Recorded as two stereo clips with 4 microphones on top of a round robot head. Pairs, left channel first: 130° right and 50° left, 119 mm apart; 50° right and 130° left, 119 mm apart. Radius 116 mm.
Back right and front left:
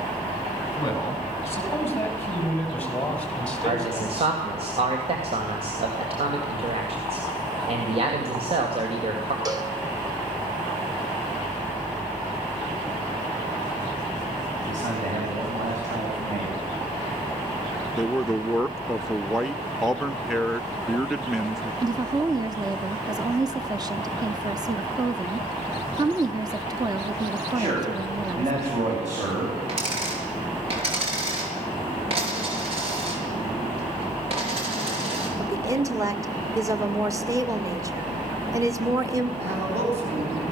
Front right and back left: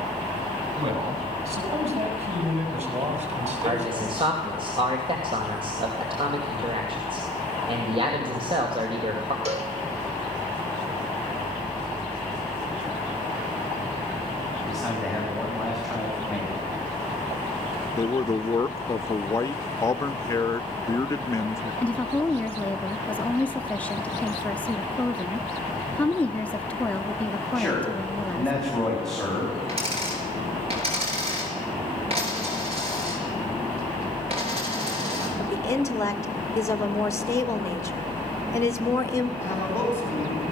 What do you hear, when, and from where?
0.8 s a man speaking: 165° left, 5 m; by 4.4 s 140° left, 4.5 m
3.6 s a man speaking: 85° left, 2.5 m
9.4 s a cowbell: 105° left, 2.5 m
14.6 s a man speaking: 40° left, 4.5 m
18.0 s a man speaking: 35° right, 0.7 m
21.8 s a woman speaking: 20° left, 0.8 m
27.6 s a man speaking: 35° left, 4.5 m
29.7 s a dropped coin: 90° left, 5.5 m
35.4 s a woman speaking: straight ahead, 1.6 m
39.4 s a man speaking: 20° left, 4.5 m